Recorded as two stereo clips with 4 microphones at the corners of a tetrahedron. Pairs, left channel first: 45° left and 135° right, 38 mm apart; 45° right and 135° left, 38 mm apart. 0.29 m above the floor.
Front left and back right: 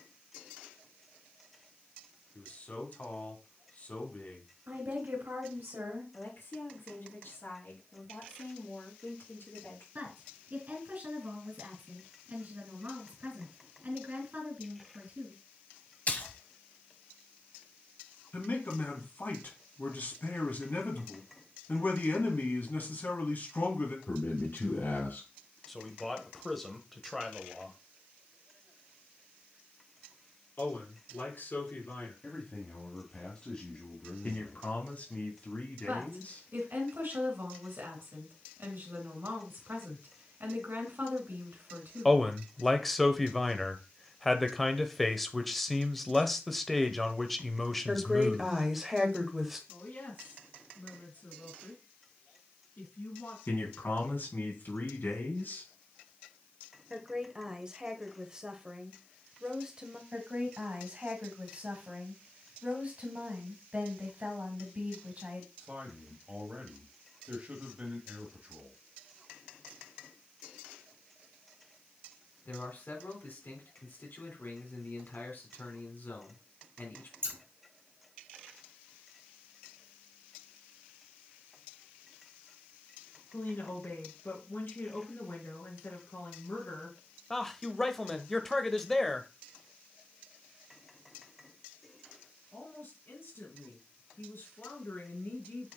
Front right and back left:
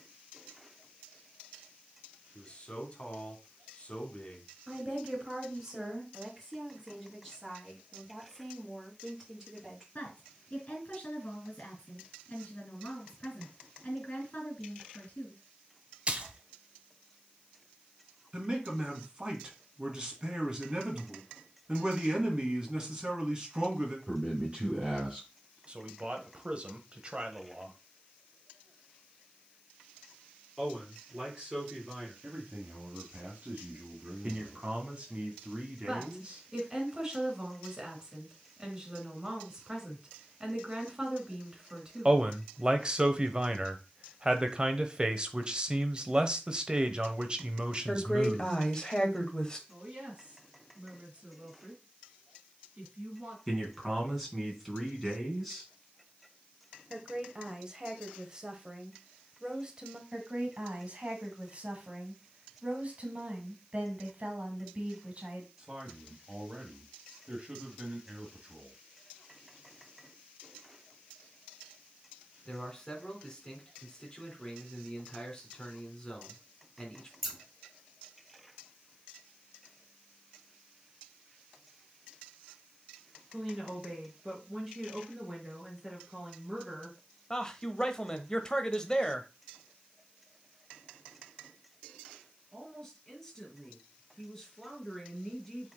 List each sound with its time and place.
2.4 s a man speaking: 5° left, 2 m
4.7 s a woman speaking: 150° right, 3.5 m
6.1 s a woman speaking: 50° left, 4.5 m
9.9 s a woman speaking: 90° right, 3.5 m
16.1 s a splash: 80° left, 1.2 m
18.3 s a man speaking: 65° left, 3 m
24.1 s a man speaking: 75° left, 3.5 m
25.7 s a man speaking: 120° left, 1.3 m
30.6 s a man speaking: 65° left, 4.5 m
32.2 s a man speaking: 100° left, 1.8 m
34.2 s a man speaking: 80° left, 3 m
35.9 s a woman speaking: 155° right, 3 m
42.0 s a man speaking: 120° left, 1.0 m
47.9 s a woman speaking: 50° right, 1.5 m
49.7 s a woman speaking: 80° left, 3.5 m
53.5 s a man speaking: 45° left, 3 m
56.9 s a woman speaking: 170° left, 1.2 m
60.1 s a woman speaking: 175° left, 2 m
65.6 s a man speaking: straight behind, 1.6 m
72.5 s a man speaking: 25° left, 3 m
77.2 s scissors: 135° right, 2.5 m
83.3 s a woman speaking: 55° left, 4 m
87.3 s a man speaking: 15° right, 0.9 m
92.5 s a woman speaking: 30° left, 4.5 m